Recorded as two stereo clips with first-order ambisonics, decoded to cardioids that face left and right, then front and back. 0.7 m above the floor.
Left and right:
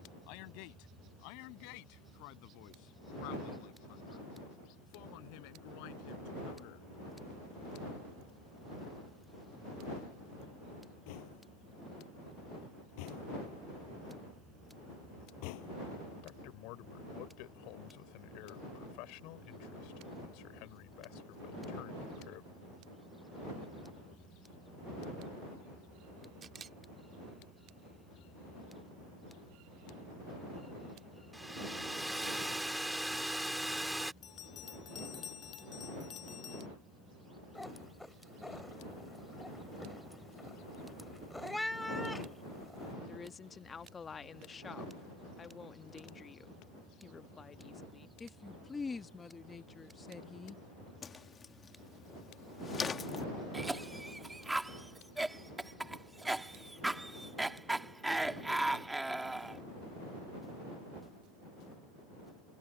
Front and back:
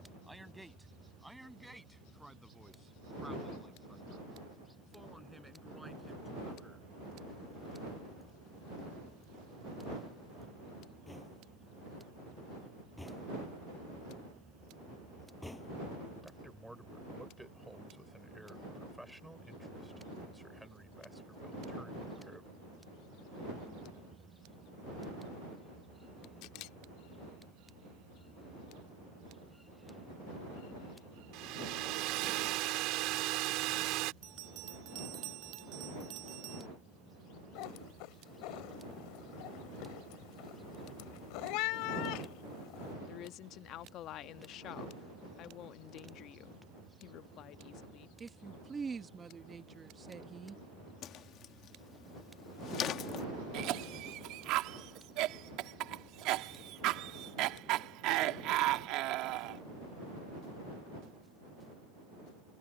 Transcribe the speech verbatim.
Iron Gate! Iron Gate! Cried the voice, growling like thunder. Fall on him and grind him to powder. Doctor Mortimer looked at Holmes with an air of professional interest, and Sir Henry Baskerville turned to the pair of them. There isn't an alkali in the shop. I won't endanger you, he replied easily. If you please, Mother Nature, said he.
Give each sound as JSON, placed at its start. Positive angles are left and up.
{"t": 0.3, "sound": "a man speaking", "azimuth_deg": 95}
{"t": 11.1, "sound": "knocking", "azimuth_deg": 85}
{"t": 16.2, "sound": "a man speaking", "azimuth_deg": 90}
{"t": 26.4, "sound": "a camera shutter", "azimuth_deg": -25}
{"t": 31.3, "sound": "a hair dryer", "azimuth_deg": -175}
{"t": 34.2, "sound": "a bell", "azimuth_deg": 150}
{"t": 37.5, "sound": "a cat meowing", "azimuth_deg": 5}
{"t": 43.1, "sound": "a woman speaking", "azimuth_deg": 25}
{"t": 48.2, "sound": "a woman speaking", "azimuth_deg": 135}
{"t": 51.0, "sound": "a whoosh", "azimuth_deg": 30}
{"t": 53.5, "sound": "a cough", "azimuth_deg": -170}